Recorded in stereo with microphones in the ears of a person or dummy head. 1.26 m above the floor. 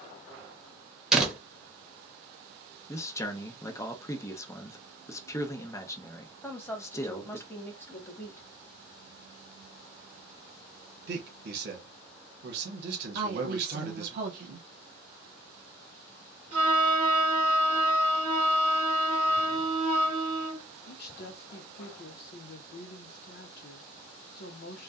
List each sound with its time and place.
1.1 s a door slam: centre (ahead or behind), 0.8 m
2.9 s a man speaking: 15° left (ahead or behind), 0.6 m
6.4 s a woman speaking: 10° left (ahead or behind), 0.9 m
11.1 s a man speaking: 60° right (ahead or behind), 1.1 m
13.2 s a woman speaking: 50° right (ahead or behind), 0.9 m
16.5 s a flute: 40° right (ahead or behind), 0.9 m
20.9 s a woman speaking: 50° left (ahead or behind), 0.7 m